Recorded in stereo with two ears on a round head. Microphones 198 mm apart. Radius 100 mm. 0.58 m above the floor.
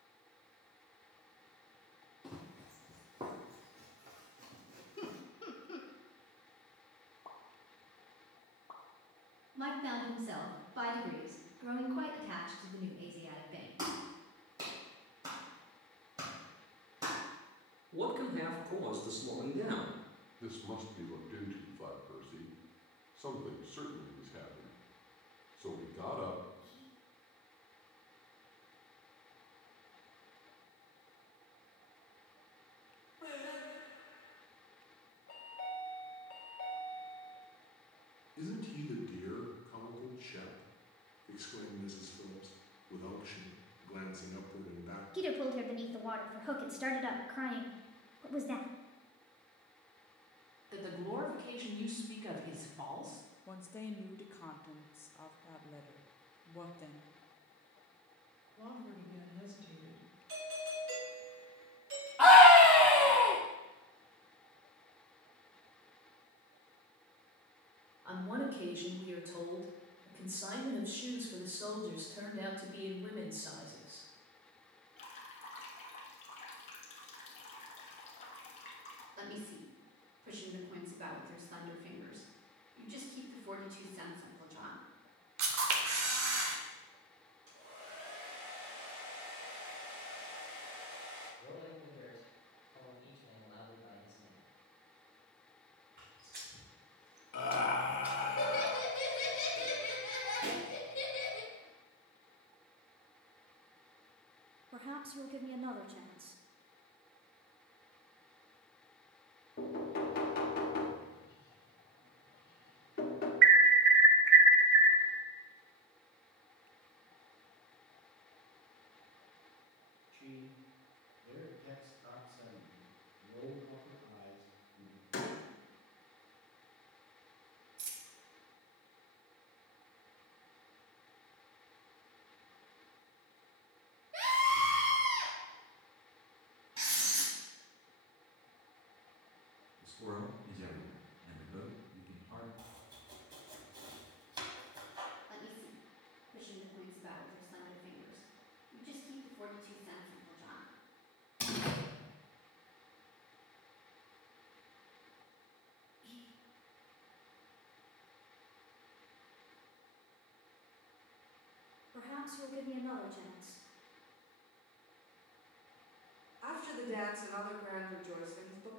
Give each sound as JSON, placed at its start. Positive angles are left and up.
{"t": 2.2, "sound": "running footsteps", "side_deg": 0, "distance_m": 1.2}
{"t": 5.0, "sound": "laughter", "side_deg": 25, "distance_m": 0.9}
{"t": 7.2, "sound": "a pop", "side_deg": 20, "distance_m": 1.0}
{"t": 9.6, "sound": "a woman speaking", "side_deg": -60, "distance_m": 1.3}
{"t": 13.8, "sound": "a clap", "side_deg": -20, "distance_m": 2.5}
{"t": 17.9, "sound": "a man speaking", "side_deg": -55, "distance_m": 1.6}
{"t": 20.4, "sound": "a man speaking", "side_deg": -5, "distance_m": 1.8}
{"t": 26.6, "sound": "whispering", "side_deg": 30, "distance_m": 2.5}
{"t": 33.2, "sound": "singing", "side_deg": 15, "distance_m": 1.2}
{"t": 35.3, "sound": "a chime", "side_deg": 65, "distance_m": 1.5}
{"t": 38.4, "sound": "a man speaking", "side_deg": 45, "distance_m": 1.7}
{"t": 45.1, "sound": "a woman speaking", "side_deg": -5, "distance_m": 0.9}
{"t": 50.7, "sound": "a woman speaking", "side_deg": -20, "distance_m": 1.6}
{"t": 53.5, "sound": "a woman speaking", "side_deg": 10, "distance_m": 0.6}
{"t": 58.6, "sound": "a woman speaking", "side_deg": -5, "distance_m": 2.0}
{"t": 60.3, "sound": "a doorbell", "side_deg": -65, "distance_m": 3.5}
{"t": 62.2, "sound": "a scream", "side_deg": -5, "distance_m": 1.2}
{"t": 68.0, "sound": "a woman speaking", "side_deg": -10, "distance_m": 2.0}
{"t": 75.0, "sound": "dripping", "side_deg": 35, "distance_m": 1.4}
{"t": 79.2, "sound": "a woman speaking", "side_deg": -45, "distance_m": 2.5}
{"t": 85.4, "sound": "a camera shutter", "side_deg": -70, "distance_m": 1.1}
{"t": 87.5, "sound": "a hair dryer", "side_deg": -60, "distance_m": 3.0}
{"t": 91.4, "sound": "a man speaking", "side_deg": 30, "distance_m": 2.0}
{"t": 96.0, "sound": "footsteps", "side_deg": -45, "distance_m": 2.0}
{"t": 97.3, "sound": "laughter", "side_deg": 65, "distance_m": 1.9}
{"t": 100.4, "sound": "a pop", "side_deg": -55, "distance_m": 2.5}
{"t": 104.7, "sound": "a woman speaking", "side_deg": -25, "distance_m": 0.6}
{"t": 109.6, "sound": "knocking", "side_deg": 45, "distance_m": 1.1}
{"t": 113.4, "sound": "an alarm", "side_deg": -55, "distance_m": 0.7}
{"t": 120.1, "sound": "a man speaking", "side_deg": -55, "distance_m": 3.0}
{"t": 125.1, "sound": "a door slam", "side_deg": 65, "distance_m": 1.8}
{"t": 127.8, "sound": "a dropped coin", "side_deg": -80, "distance_m": 1.1}
{"t": 134.1, "sound": "a scream", "side_deg": -35, "distance_m": 1.2}
{"t": 136.8, "sound": "writing", "side_deg": -30, "distance_m": 1.7}
{"t": 139.8, "sound": "a man speaking", "side_deg": -60, "distance_m": 3.0}
{"t": 142.6, "sound": "chopping", "side_deg": -20, "distance_m": 1.1}
{"t": 145.3, "sound": "a woman speaking", "side_deg": -5, "distance_m": 3.5}
{"t": 151.4, "sound": "a door slam", "side_deg": 10, "distance_m": 1.2}
{"t": 156.0, "sound": "whispering", "side_deg": 0, "distance_m": 0.7}
{"t": 161.9, "sound": "a woman speaking", "side_deg": -25, "distance_m": 2.0}
{"t": 166.4, "sound": "a woman speaking", "side_deg": -25, "distance_m": 1.9}